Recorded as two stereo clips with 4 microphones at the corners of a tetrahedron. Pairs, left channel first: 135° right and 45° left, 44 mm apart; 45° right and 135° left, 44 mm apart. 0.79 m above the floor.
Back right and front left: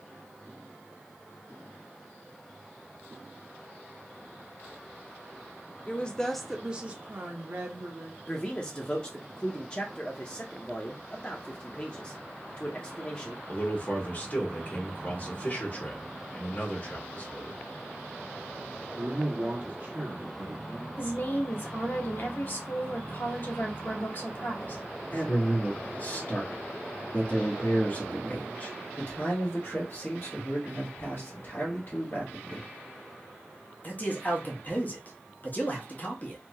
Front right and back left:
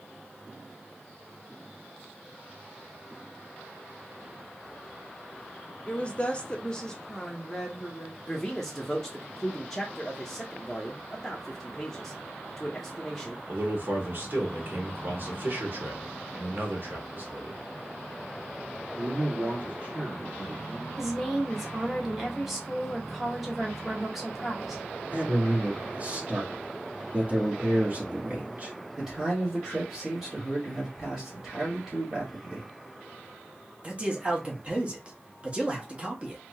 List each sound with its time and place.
5.9 s a woman speaking: 90° right, 0.8 m; by 8.2 s 45° left, 1.3 m
8.3 s a man speaking: 115° right, 0.7 m
13.5 s a man speaking: 170° left, 1.5 m
18.9 s a man speaking: 100° left, 1.7 m
21.0 s a woman speaking: 140° right, 1.2 m
25.1 s a man speaking: straight behind, 1.9 m
29.0 s a man speaking: 155° right, 1.5 m
33.8 s a man speaking: 175° right, 1.2 m